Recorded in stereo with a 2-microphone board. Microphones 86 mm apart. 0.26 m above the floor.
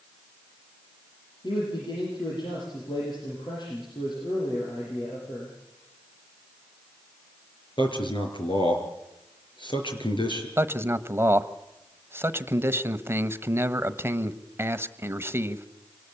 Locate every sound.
1.4 s a man speaking: 60° left (ahead or behind), 9 m
7.8 s a man speaking: 70° left (ahead or behind), 4.5 m
10.6 s a man speaking: 30° right (ahead or behind), 1.0 m